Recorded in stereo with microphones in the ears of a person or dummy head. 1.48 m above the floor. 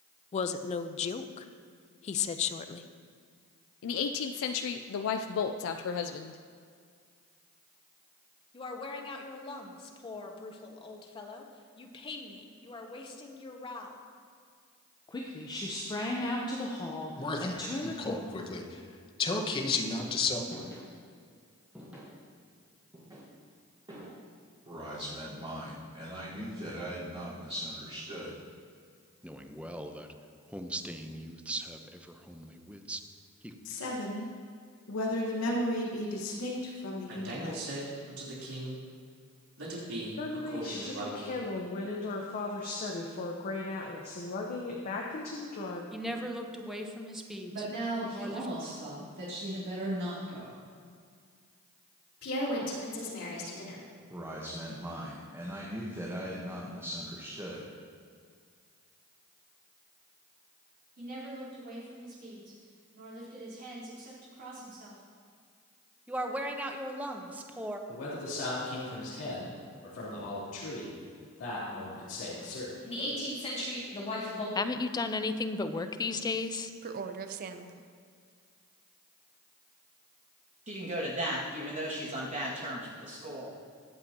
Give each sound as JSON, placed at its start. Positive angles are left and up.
{"t": 0.3, "sound": "a woman speaking", "side_deg": 35, "distance_m": 0.7}
{"t": 3.8, "sound": "a woman speaking", "side_deg": 80, "distance_m": 0.5}
{"t": 8.5, "sound": "a woman speaking", "side_deg": 30, "distance_m": 1.5}
{"t": 15.1, "sound": "a woman speaking", "side_deg": 20, "distance_m": 0.9}
{"t": 17.2, "sound": "a man speaking", "side_deg": 30, "distance_m": 1.5}
{"t": 20.5, "sound": "footsteps", "side_deg": 15, "distance_m": 2.5}
{"t": 24.6, "sound": "a man speaking", "side_deg": -30, "distance_m": 4.0}
{"t": 29.2, "sound": "a man speaking", "side_deg": 0, "distance_m": 0.8}
{"t": 33.6, "sound": "a woman speaking", "side_deg": 70, "distance_m": 1.6}
{"t": 37.1, "sound": "a man speaking", "side_deg": -75, "distance_m": 3.5}
{"t": 40.2, "sound": "a woman speaking", "side_deg": 45, "distance_m": 1.1}
{"t": 45.9, "sound": "a woman speaking", "side_deg": 0, "distance_m": 1.2}
{"t": 47.5, "sound": "a woman speaking", "side_deg": -60, "distance_m": 3.5}
{"t": 52.2, "sound": "a woman speaking", "side_deg": 90, "distance_m": 4.5}
{"t": 54.1, "sound": "a man speaking", "side_deg": -15, "distance_m": 1.2}
{"t": 61.0, "sound": "a woman speaking", "side_deg": -50, "distance_m": 4.0}
{"t": 66.1, "sound": "a woman speaking", "side_deg": -10, "distance_m": 1.1}
{"t": 67.9, "sound": "a man speaking", "side_deg": 65, "distance_m": 3.5}
{"t": 72.8, "sound": "a woman speaking", "side_deg": 30, "distance_m": 2.5}
{"t": 74.5, "sound": "a woman speaking", "side_deg": 20, "distance_m": 0.6}
{"t": 76.8, "sound": "a woman speaking", "side_deg": -50, "distance_m": 0.9}
{"t": 80.7, "sound": "a woman speaking", "side_deg": -40, "distance_m": 2.0}